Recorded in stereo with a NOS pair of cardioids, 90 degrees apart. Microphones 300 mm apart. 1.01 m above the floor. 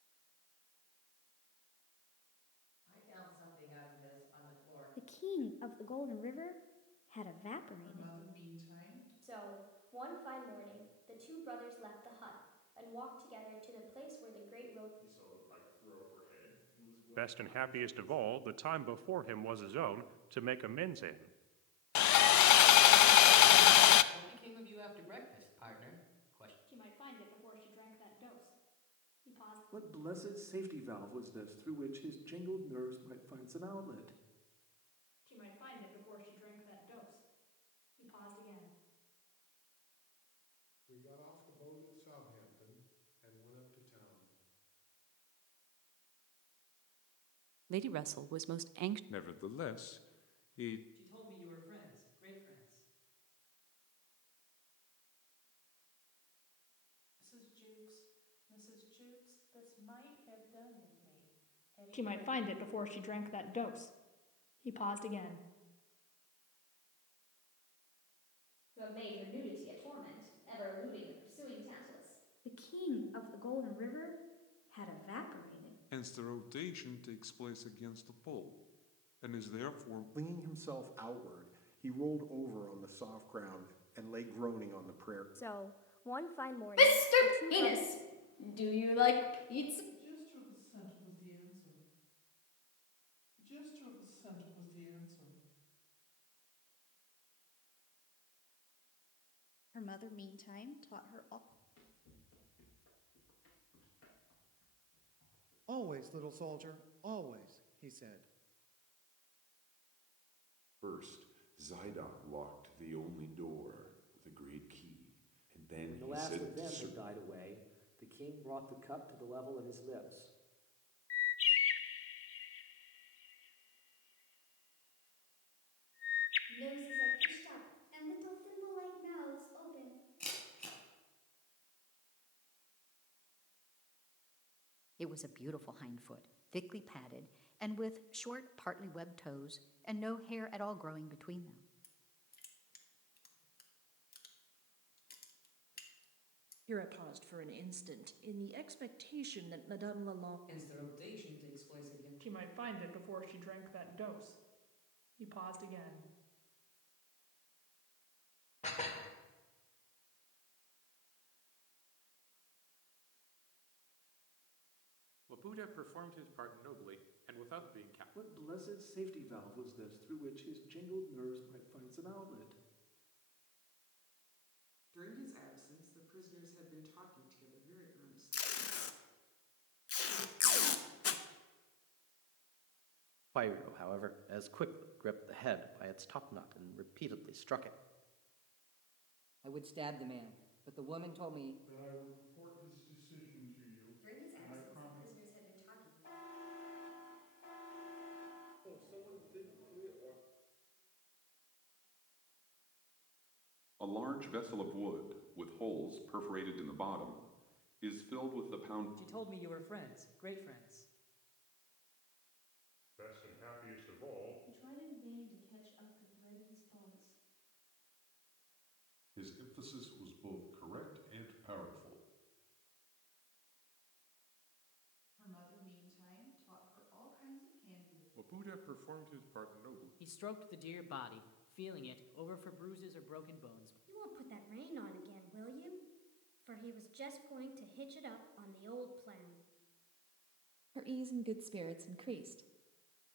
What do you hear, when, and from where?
2.9 s a woman speaking: 45° left, 6.5 m
5.0 s a woman speaking: 25° left, 0.7 m
7.8 s a woman speaking: 45° left, 6 m
9.2 s a woman speaking: straight ahead, 3 m
15.0 s a man speaking: 25° left, 6.5 m
17.2 s a man speaking: 65° right, 0.6 m
21.9 s sawing: 70° left, 0.6 m
24.1 s a man speaking: 5° right, 3 m
26.7 s a woman speaking: 15° left, 3.5 m
29.7 s a man speaking: 10° right, 1.7 m
35.3 s a woman speaking: 55° left, 3.5 m
40.9 s a man speaking: 40° left, 3.5 m
47.7 s a woman speaking: 70° right, 0.6 m
49.1 s a man speaking: 50° left, 0.6 m
51.0 s a man speaking: 40° left, 6.5 m
57.2 s a woman speaking: 15° left, 5.5 m
61.9 s a woman speaking: 25° left, 1.2 m
68.8 s a woman speaking: 20° left, 4 m
72.5 s a woman speaking: 55° left, 1.8 m
75.9 s a man speaking: 65° left, 0.9 m
80.2 s a man speaking: 10° right, 1.3 m
85.3 s a woman speaking: 10° left, 0.5 m
86.8 s a shout: 60° left, 1.6 m
89.9 s a woman speaking: 45° left, 6 m
93.4 s a woman speaking: 25° left, 5.5 m
99.7 s a woman speaking: 30° left, 0.9 m
101.5 s running footsteps: 55° left, 4 m
105.7 s a man speaking: 30° right, 0.8 m
110.8 s a man speaking: 25° right, 1.5 m
115.9 s a man speaking: 10° right, 1.8 m
121.1 s a bird: 45° left, 0.6 m
126.5 s a woman speaking: 25° left, 3.5 m
130.2 s a camera shutter: 5° left, 5.5 m
135.0 s a woman speaking: straight ahead, 0.6 m
141.8 s crushing: 30° left, 1.5 m
146.7 s a woman speaking: 35° right, 0.9 m
150.5 s a man speaking: 30° left, 5 m
152.2 s a woman speaking: 45° right, 1.4 m
158.6 s dishes clattering: 25° left, 1.9 m
165.3 s a man speaking: 55° right, 1.1 m
168.2 s a man speaking: 5° left, 2 m
174.9 s a woman speaking: 5° right, 3.5 m
178.3 s tape being pulled: 55° left, 0.9 m
183.3 s a man speaking: 65° right, 0.7 m
189.4 s a man speaking: 20° right, 1.0 m
191.6 s a man speaking: 50° left, 4 m
194.0 s a woman speaking: 45° left, 6 m
196.0 s a buzzer: 40° left, 2 m
198.7 s a microwave: 5° right, 3.5 m
203.8 s a man speaking: 5° right, 1.7 m
209.0 s a man speaking: 10° left, 1.4 m
213.0 s a man speaking: 5° left, 3 m
214.4 s a woman speaking: 20° left, 6 m
219.2 s a man speaking: 20° right, 2 m
225.2 s a woman speaking: 10° left, 5.5 m
228.2 s a man speaking: 40° right, 0.9 m
230.0 s a man speaking: 60° left, 1.0 m
233.9 s a woman speaking: 35° right, 1.6 m
240.8 s a woman speaking: 20° right, 1.1 m